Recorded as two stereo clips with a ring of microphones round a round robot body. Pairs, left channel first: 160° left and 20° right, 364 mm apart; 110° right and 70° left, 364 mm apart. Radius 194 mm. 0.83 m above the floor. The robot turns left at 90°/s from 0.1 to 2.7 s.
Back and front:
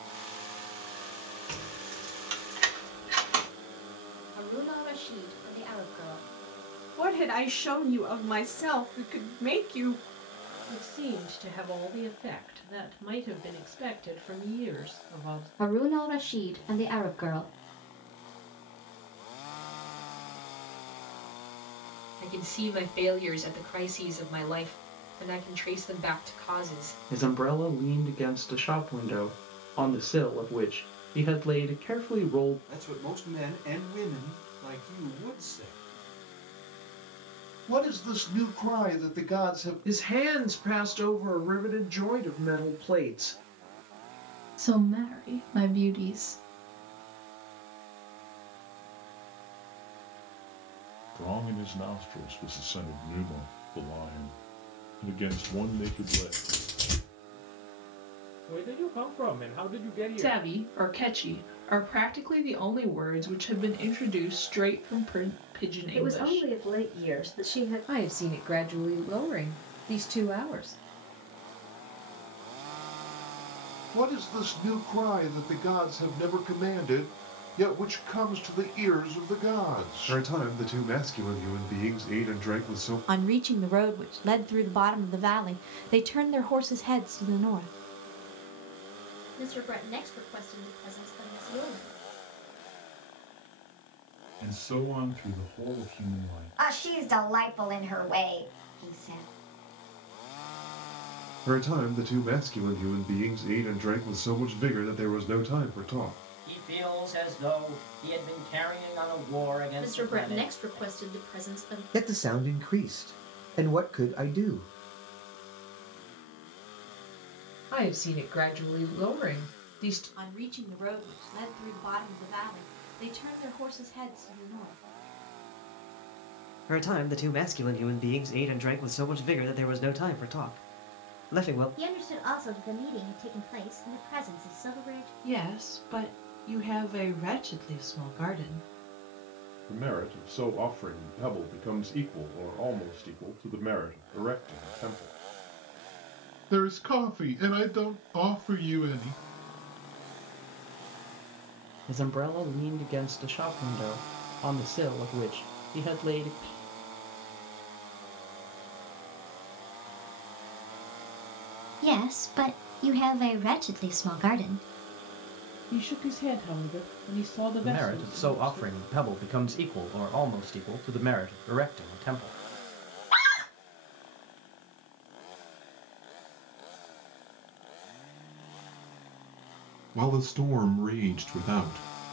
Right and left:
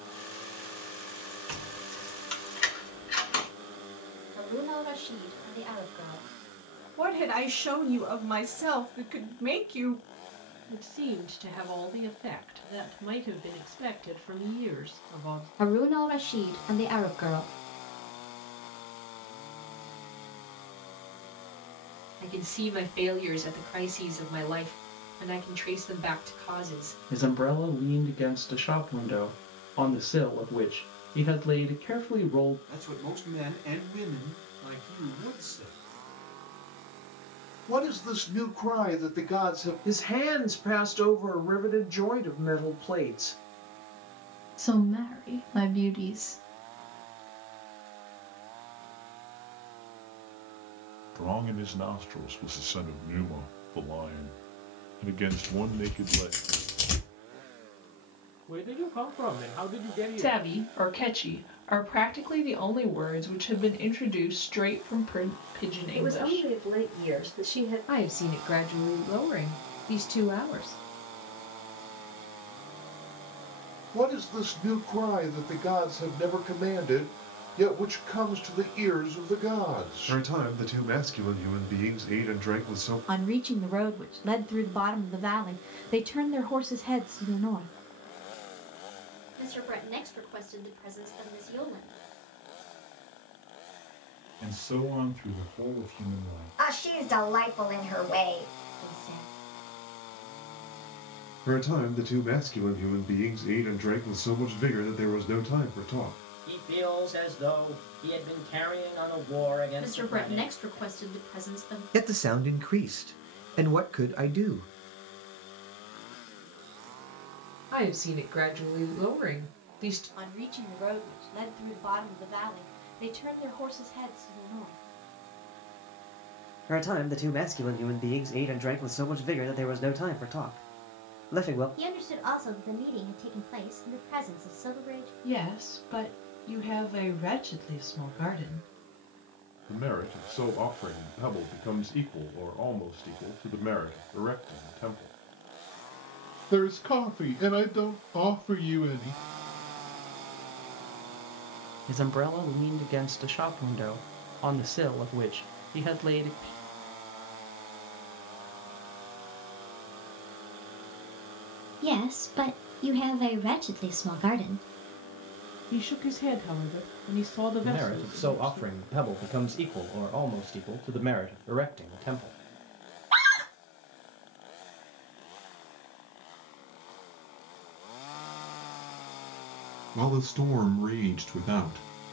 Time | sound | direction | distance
1.5 | keys jangling | 50° left | 0.9 m
4.3 | a woman speaking | 35° left | 1.5 m
7.0 | a woman speaking | 70° left | 1.0 m
10.7 | a woman speaking | 35° left | 1.1 m
15.6 | a woman speaking | 120° right | 0.6 m
22.2 | a woman speaking | 35° left | 1.7 m
27.1 | a woman speaking | 120° right | 1.0 m
32.7 | a man speaking | 35° left | 1.4 m
37.7 | a man speaking | 145° right | 1.3 m
39.9 | a woman speaking | 40° right | 1.0 m
44.6 | a woman speaking | 25° right | 0.6 m
51.1 | a man speaking | 85° left | 0.6 m
55.3 | tearing paper | 130° right | 0.6 m
58.5 | a man speaking | 40° left | 0.9 m
60.2 | a woman speaking | 65° right | 1.1 m
65.9 | a woman speaking | 30° left | 1.8 m
67.9 | a woman speaking | 100° right | 0.6 m
73.9 | a man speaking | 5° left | 1.2 m
80.1 | a man speaking | 70° left | 0.8 m
83.1 | a woman speaking | 20° right | 0.6 m
89.4 | a woman speaking | 85° left | 1.1 m
94.4 | a man speaking | 15° left | 1.6 m
96.6 | a woman speaking | 50° right | 1.4 m
101.5 | a man speaking | 80° right | 0.6 m
106.5 | a man speaking | 15° left | 1.6 m
109.8 | a woman speaking | 65° right | 1.1 m
111.9 | a man speaking | 50° left | 0.5 m
117.7 | a woman speaking | 115° left | 0.8 m
120.2 | a woman speaking | 25° left | 1.3 m
126.7 | a man speaking | 170° left | 0.6 m
131.8 | a woman speaking | 30° left | 0.6 m
135.2 | a woman speaking | 115° right | 1.0 m
139.7 | a man speaking | 90° right | 0.6 m
146.5 | a man speaking | 40° right | 0.7 m
151.9 | a woman speaking | 50° left | 0.5 m
156.4 | whispering | 90° left | 1.4 m
161.8 | a woman speaking | straight ahead | 0.6 m
165.7 | a woman speaking | 135° right | 0.5 m
167.6 | a man speaking | straight ahead | 0.6 m
173.1 | a scream | 115° left | 0.7 m
179.9 | a man speaking | 25° left | 0.6 m